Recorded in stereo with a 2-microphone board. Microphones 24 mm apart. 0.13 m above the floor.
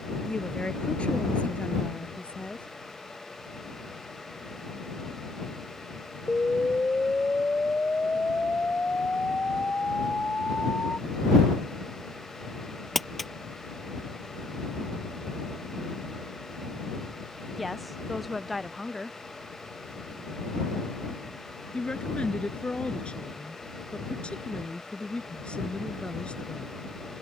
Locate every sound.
0.2 s a woman speaking: 35° left (ahead or behind); by 2.7 s 55° left (ahead or behind)
6.3 s an explosion: 75° left (ahead or behind)
12.9 s crumpling: 5° left (ahead or behind)
17.6 s a woman speaking: centre (ahead or behind)
21.7 s a woman speaking: 45° left (ahead or behind)